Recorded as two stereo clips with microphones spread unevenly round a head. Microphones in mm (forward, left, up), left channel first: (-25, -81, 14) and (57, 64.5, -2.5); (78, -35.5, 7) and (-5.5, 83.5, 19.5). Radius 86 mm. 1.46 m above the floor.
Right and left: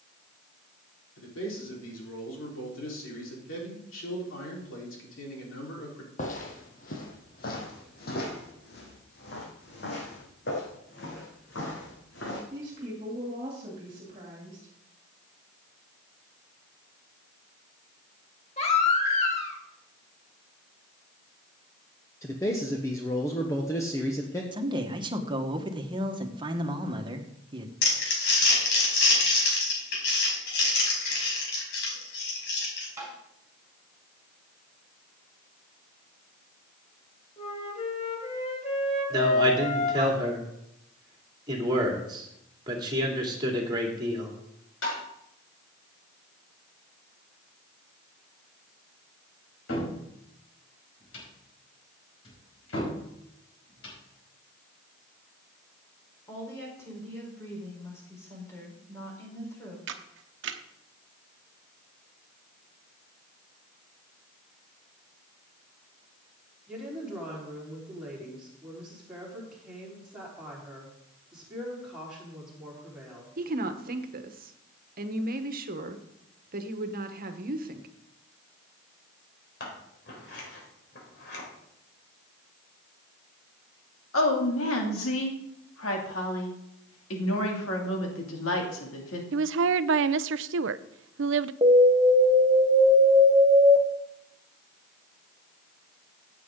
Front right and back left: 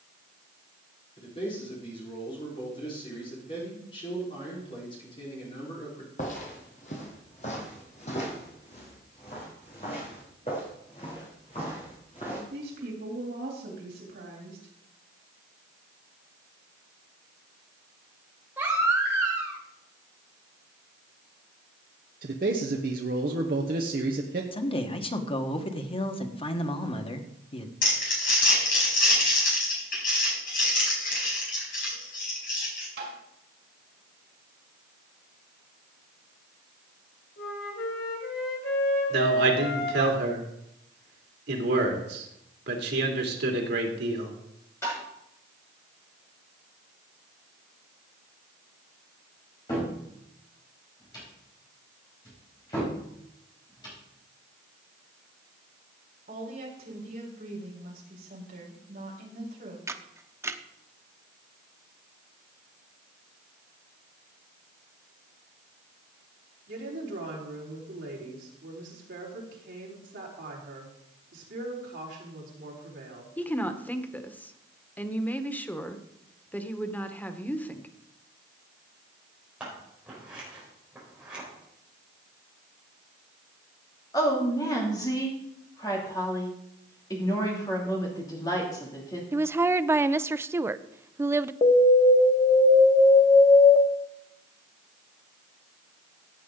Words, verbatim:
The bases of these rolls were bolted a series of heavy, chilled iron plates containing a number of These people will also be surprised. To the bases of these rolls were bolted a series of heavy... Someday I shall go over the hills and find them all, Mother. You... No, I didn't tell her in words, but she understood a great deal. All the activity of breathing must be centered, not in the throat. Yet in the drawing-room with the ladies, where Missus Fairford came and sat by her, the spirit of caution once more prevailed. He cannot think this, and you may be sure that he would not have you think it. "Oh, Nancy!" cried Polly, ignoring for a moment the delights of the fifth. He was hired by a Mister Stewart, who lived...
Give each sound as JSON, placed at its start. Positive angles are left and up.
{"t": 1.2, "sound": "a man speaking", "azimuth_deg": -120, "distance_m": 4.0}
{"t": 6.2, "sound": "footsteps", "azimuth_deg": -95, "distance_m": 2.5}
{"t": 12.5, "sound": "a woman speaking", "azimuth_deg": 120, "distance_m": 3.0}
{"t": 18.6, "sound": "a baby crying", "azimuth_deg": -160, "distance_m": 1.7}
{"t": 22.2, "sound": "a man speaking", "azimuth_deg": 165, "distance_m": 1.1}
{"t": 24.5, "sound": "a man speaking", "azimuth_deg": 0, "distance_m": 1.4}
{"t": 27.8, "sound": "crumpling", "azimuth_deg": -100, "distance_m": 5.0}
{"t": 33.0, "sound": "tapping", "azimuth_deg": 140, "distance_m": 5.0}
{"t": 37.4, "sound": "a flute", "azimuth_deg": -75, "distance_m": 2.5}
{"t": 39.1, "sound": "a man speaking", "azimuth_deg": 130, "distance_m": 3.0}
{"t": 44.8, "sound": "tapping", "azimuth_deg": -130, "distance_m": 6.5}
{"t": 49.7, "sound": "a cupboard door", "azimuth_deg": -125, "distance_m": 5.0}
{"t": 56.3, "sound": "a woman speaking", "azimuth_deg": 165, "distance_m": 4.0}
{"t": 59.9, "sound": "a camera shutter", "azimuth_deg": 50, "distance_m": 1.0}
{"t": 66.7, "sound": "a woman speaking", "azimuth_deg": 145, "distance_m": 4.5}
{"t": 73.4, "sound": "a woman speaking", "azimuth_deg": 25, "distance_m": 1.3}
{"t": 79.6, "sound": "scissors", "azimuth_deg": -150, "distance_m": 4.0}
{"t": 84.1, "sound": "a woman speaking", "azimuth_deg": -125, "distance_m": 2.5}
{"t": 89.3, "sound": "a woman speaking", "azimuth_deg": 55, "distance_m": 0.5}
{"t": 91.6, "sound": "an alarm", "azimuth_deg": 0, "distance_m": 1.4}